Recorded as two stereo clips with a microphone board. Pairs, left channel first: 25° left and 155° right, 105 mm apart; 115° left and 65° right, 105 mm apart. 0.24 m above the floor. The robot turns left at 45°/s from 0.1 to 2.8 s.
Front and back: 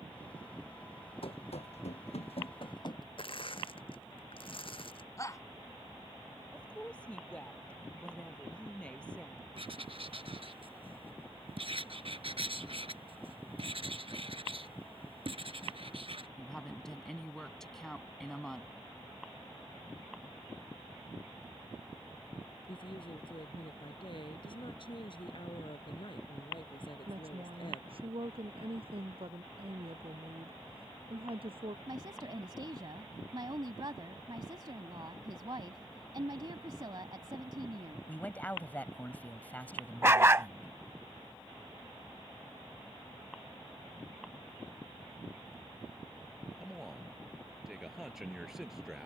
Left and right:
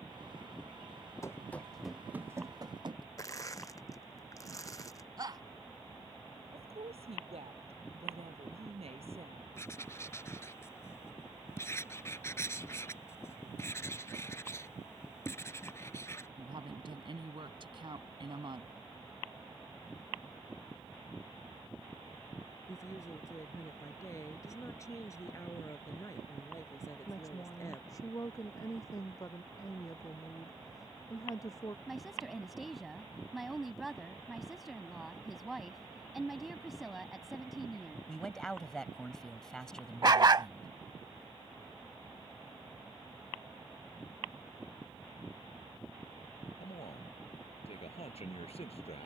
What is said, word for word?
Ah! Of course he got whatever he may say. You haven't done any work to count in a month. Refusing to minute by day does not change the hour of the night when life is at its lowest ebb. She woke in anything but an amiable mood and had to fork. My sister Anastasia, my only brother, my sister-in-law, his wife, and my dear Priscilla at seventeen years. We went out of that cornfield faster than we went in. Come on, take a hunch on your sit strap.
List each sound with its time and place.
1.2 s running footsteps: 50° left; by 3.0 s 20° right
3.2 s crushing: 55° left
5.2 s a shout: 30° right
6.5 s a woman speaking: 55° right
9.6 s writing: 175° left
16.4 s a woman speaking: 60° right
22.7 s a woman speaking: 55° left
27.1 s a woman speaking: 170° left
31.9 s a woman speaking: 155° right
38.1 s a man speaking: 40° left
40.0 s a dog barking: 100° right
46.6 s a man speaking: 115° left